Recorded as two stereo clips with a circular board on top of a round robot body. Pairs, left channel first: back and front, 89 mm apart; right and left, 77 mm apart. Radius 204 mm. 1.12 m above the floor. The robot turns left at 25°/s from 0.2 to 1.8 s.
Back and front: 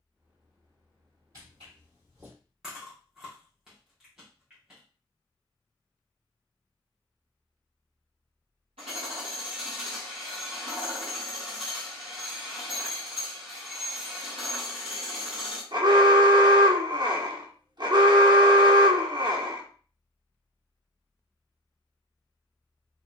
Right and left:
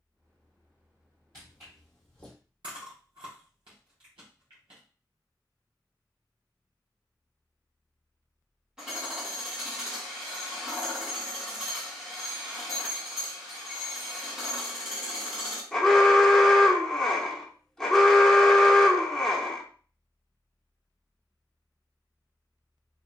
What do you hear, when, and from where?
1.3 s footsteps: 50° left, 1.4 m; by 2.3 s 60° right, 1.3 m
2.6 s chewing: 85° left, 0.6 m
8.8 s hammering: 10° left, 0.6 m
15.7 s an alarm: 10° right, 1.0 m